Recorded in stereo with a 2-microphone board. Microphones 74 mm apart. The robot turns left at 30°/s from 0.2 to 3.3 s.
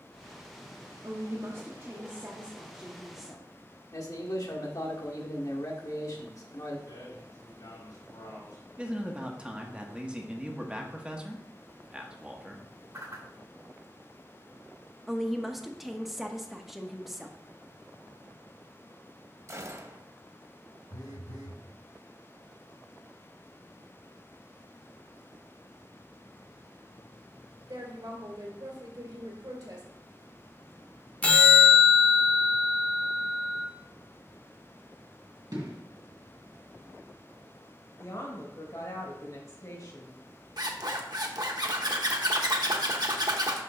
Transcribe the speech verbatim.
Only you must obtain a satisfactory reason. As the English are methodical even in their recreations, nor the... Isn't it about time that lazy Indian were back, Professor? Asked Walter. Only he must obtain satisfaction himself. There he mumbled a perfectly good-humored protest. The onlooker got out at the next station.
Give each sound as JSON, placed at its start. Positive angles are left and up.
{"t": 1.0, "sound": "a woman speaking", "azimuth_deg": -110, "distance_m": 0.9}
{"t": 3.9, "sound": "a man speaking", "side_deg": 55, "distance_m": 1.6}
{"t": 6.9, "sound": "a man speaking", "side_deg": 65, "distance_m": 2.5}
{"t": 8.8, "sound": "a man speaking", "side_deg": -15, "distance_m": 0.9}
{"t": 12.9, "sound": "a whoosh", "side_deg": -50, "distance_m": 1.9}
{"t": 15.1, "sound": "a woman speaking", "side_deg": -5, "distance_m": 0.7}
{"t": 19.5, "sound": "a gunshot", "side_deg": -45, "distance_m": 0.7}
{"t": 20.9, "sound": "a phone buzzing", "side_deg": 80, "distance_m": 1.5}
{"t": 27.7, "sound": "a woman speaking", "side_deg": -70, "distance_m": 2.0}
{"t": 31.2, "sound": "a bell", "side_deg": 20, "distance_m": 1.0}
{"t": 35.5, "sound": "an explosion", "side_deg": -65, "distance_m": 2.5}
{"t": 38.0, "sound": "a woman speaking", "side_deg": 50, "distance_m": 2.5}
{"t": 40.6, "sound": "a zipper", "side_deg": -65, "distance_m": 1.0}